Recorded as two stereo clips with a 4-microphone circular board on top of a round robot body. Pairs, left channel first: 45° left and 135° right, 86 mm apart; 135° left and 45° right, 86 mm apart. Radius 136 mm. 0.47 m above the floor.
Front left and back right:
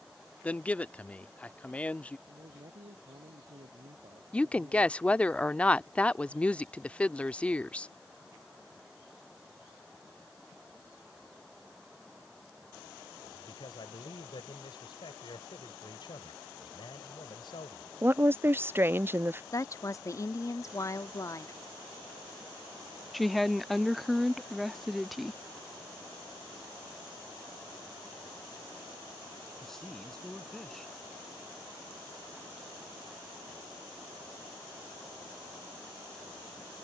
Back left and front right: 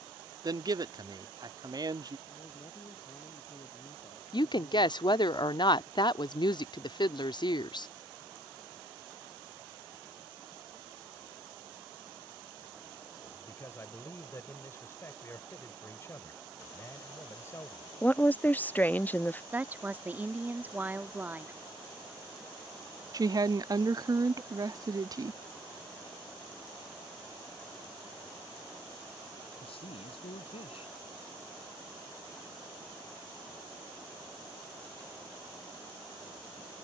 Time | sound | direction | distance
0.4 | a man speaking | 25° right | ?
2.3 | a man speaking | 170° right | ?
4.3 | a woman speaking | 120° left | ?
13.2 | a man speaking | 75° left | ?
18.0 | a woman speaking | 170° right | ?
19.5 | a woman speaking | 15° left | ?
23.1 | a woman speaking | 45° right | ?
29.6 | a man speaking | 130° left | ?